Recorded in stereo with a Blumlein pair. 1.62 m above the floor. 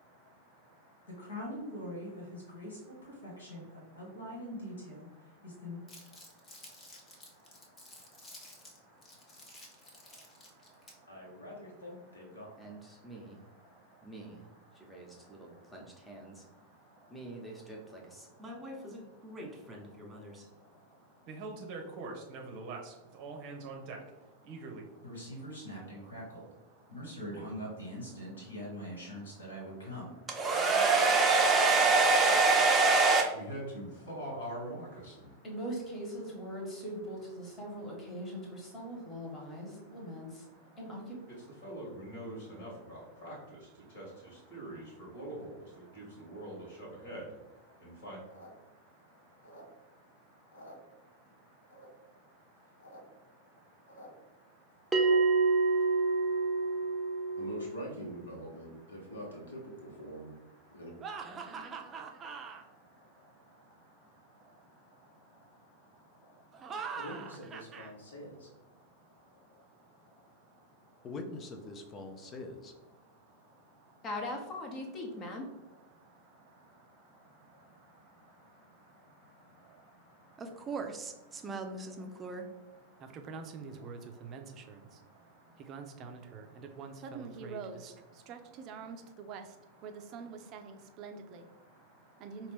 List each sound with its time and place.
1.1 s a woman speaking: 65° left, 1.8 m
5.9 s crumpling: 25° left, 1.0 m
11.1 s a man speaking: 70° left, 1.2 m
12.6 s a man speaking: 5° left, 1.0 m
18.4 s a man speaking: 15° right, 1.3 m
21.3 s a man speaking: 45° right, 0.8 m
25.0 s a man speaking: 65° left, 1.8 m
30.3 s a hair dryer: 10° right, 0.7 m
33.3 s a man speaking: 65° left, 1.7 m
35.4 s a woman speaking: 25° left, 1.3 m
41.3 s a man speaking: 60° left, 1.5 m
48.3 s a squeak: 70° left, 1.9 m
54.9 s a bell: 10° right, 0.8 m
57.4 s a man speaking: 65° left, 1.2 m
61.0 s laughter: 20° right, 0.6 m
67.0 s a man speaking: 65° left, 1.1 m
71.0 s a man speaking: 30° left, 0.5 m
74.0 s a woman speaking: 30° left, 0.9 m
80.4 s a woman speaking: 15° right, 0.6 m
83.0 s a man speaking: 30° right, 0.6 m
87.0 s a woman speaking: 35° right, 0.5 m